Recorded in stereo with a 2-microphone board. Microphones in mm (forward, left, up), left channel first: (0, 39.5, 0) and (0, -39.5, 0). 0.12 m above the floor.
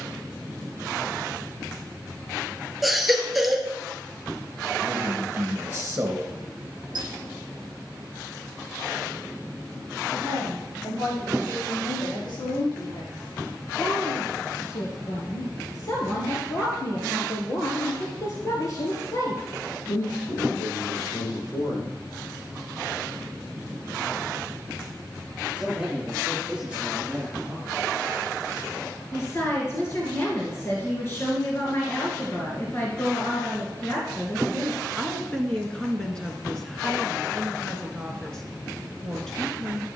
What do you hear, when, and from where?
2.8 s a baby crying: centre (ahead or behind), 1.4 m
4.8 s a man speaking: 25° right (ahead or behind), 1.8 m
7.0 s a squeak: 70° right (ahead or behind), 0.6 m
10.1 s a woman speaking: 70° left (ahead or behind), 5.5 m
13.8 s a woman speaking: 45° left (ahead or behind), 2 m
19.9 s a man speaking: 50° left (ahead or behind), 6 m
25.6 s a man speaking: 10° right (ahead or behind), 6 m
29.1 s a woman speaking: 35° left (ahead or behind), 2 m
35.0 s a woman speaking: 10° left (ahead or behind), 1.6 m